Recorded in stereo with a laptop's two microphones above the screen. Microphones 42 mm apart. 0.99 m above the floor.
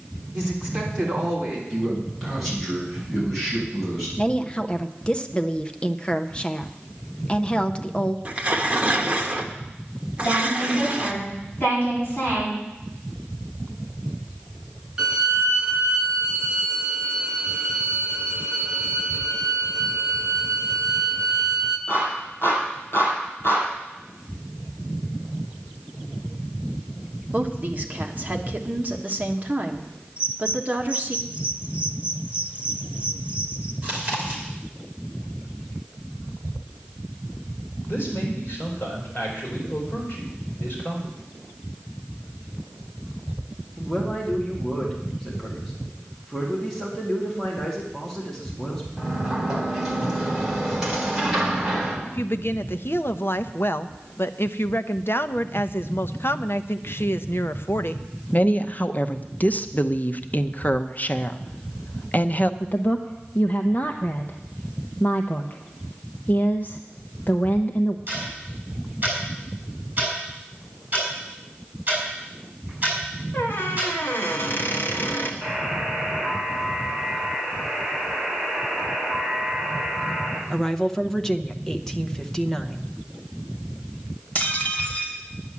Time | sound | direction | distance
0.3 | a woman speaking | 15° right (ahead or behind) | 3 m
1.7 | a man speaking | centre (ahead or behind) | 7 m
4.2 | a woman speaking | 25° left (ahead or behind) | 0.6 m
8.2 | tearing paper | 30° right (ahead or behind) | 0.9 m
10.2 | a woman speaking | 35° left (ahead or behind) | 8.5 m
15.0 | a violin | 20° right (ahead or behind) | 1.8 m
21.9 | a clap | 60° left (ahead or behind) | 7 m
27.3 | a woman speaking | 40° right (ahead or behind) | 1.3 m
30.2 | a bird | 30° right (ahead or behind) | 0.7 m
33.8 | chewing | 25° right (ahead or behind) | 3 m
37.8 | a man speaking | 50° left (ahead or behind) | 4.5 m
43.8 | a man speaking | 5° left (ahead or behind) | 1.9 m
49.0 | a sliding door | 15° right (ahead or behind) | 1.9 m
52.1 | a woman speaking | 60° left (ahead or behind) | 0.6 m
58.3 | a woman speaking | 40° left (ahead or behind) | 0.7 m
62.6 | a woman speaking | 45° left (ahead or behind) | 0.7 m
68.1 | ticking | 40° right (ahead or behind) | 5.5 m
73.3 | a squeak | 50° left (ahead or behind) | 1.4 m
75.4 | a buzzer | 20° right (ahead or behind) | 4 m
80.5 | a woman speaking | 10° left (ahead or behind) | 0.7 m
84.3 | dishes clattering | 30° left (ahead or behind) | 1.4 m